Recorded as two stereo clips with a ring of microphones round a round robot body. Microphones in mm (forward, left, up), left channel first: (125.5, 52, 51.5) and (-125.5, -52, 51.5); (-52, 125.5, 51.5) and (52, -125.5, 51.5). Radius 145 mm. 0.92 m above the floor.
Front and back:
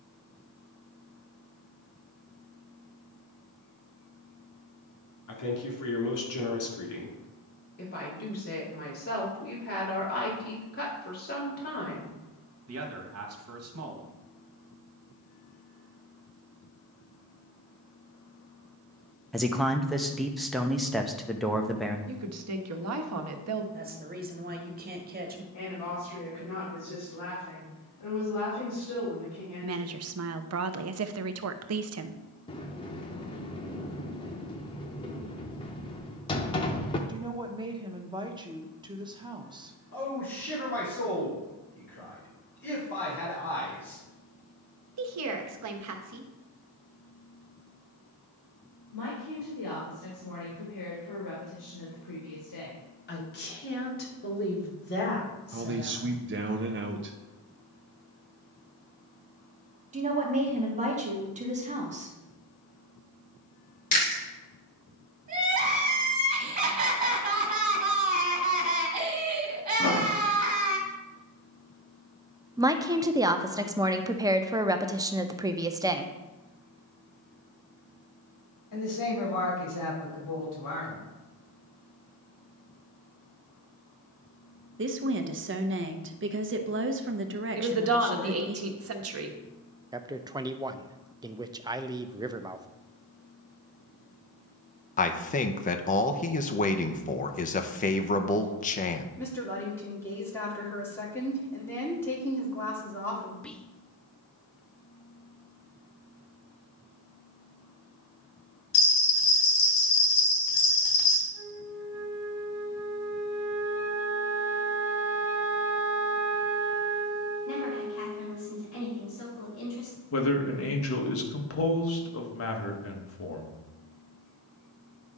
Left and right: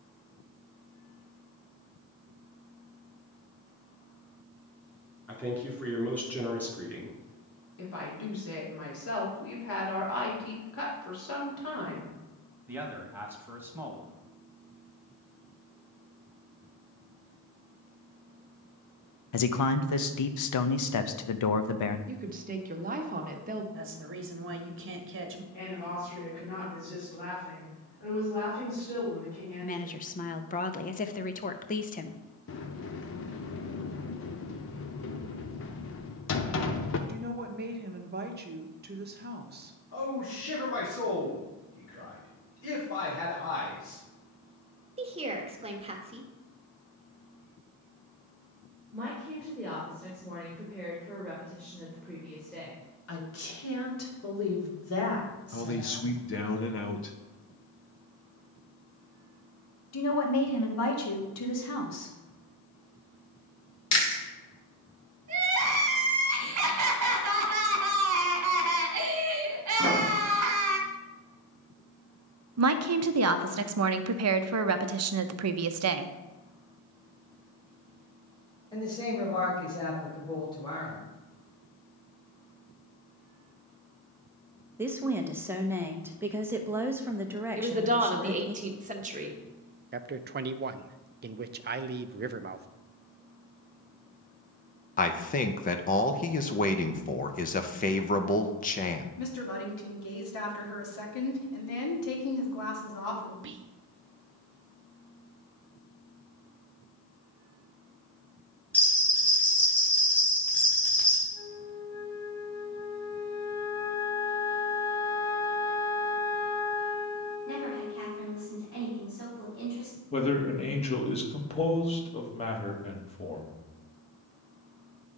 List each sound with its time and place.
5.3 s a man speaking: 30° left, 3 m
7.8 s a woman speaking: 80° left, 2.5 m
12.7 s a man speaking: 150° right, 1.5 m
19.3 s a man speaking: 115° left, 0.6 m
22.1 s a woman speaking: 125° right, 1.0 m
23.7 s a woman speaking: 105° right, 1.5 m
25.5 s a woman speaking: 55° left, 4 m
29.6 s a woman speaking: 175° left, 0.7 m
32.5 s a sliding door: 90° left, 0.6 m
37.1 s a woman speaking: 95° right, 1.0 m
39.9 s a man speaking: 75° left, 2.5 m
45.0 s a woman speaking: 135° right, 1.1 m
48.9 s a woman speaking: 25° left, 2.5 m
53.1 s a woman speaking: 75° left, 2.5 m
55.5 s a man speaking: 155° left, 0.8 m
59.9 s a woman speaking: 140° left, 1.7 m
63.9 s chewing: 85° left, 2 m
65.3 s crying: 100° right, 1.6 m
69.8 s writing: 65° left, 4.5 m
72.6 s a woman speaking: 80° right, 0.6 m
78.7 s a man speaking: 40° left, 2.5 m
84.8 s a woman speaking: 145° right, 0.9 m
87.5 s a woman speaking: 130° right, 1.1 m
89.9 s a man speaking: 90° right, 0.5 m
95.0 s a man speaking: 70° left, 0.7 m
99.2 s a woman speaking: 105° left, 2 m
103.4 s whispering: 65° right, 0.5 m
108.7 s a bell: 30° left, 1.6 m
111.3 s a flute: straight behind, 1.8 m
117.5 s a woman speaking: 55° left, 3.5 m
120.1 s a man speaking: 50° left, 1.4 m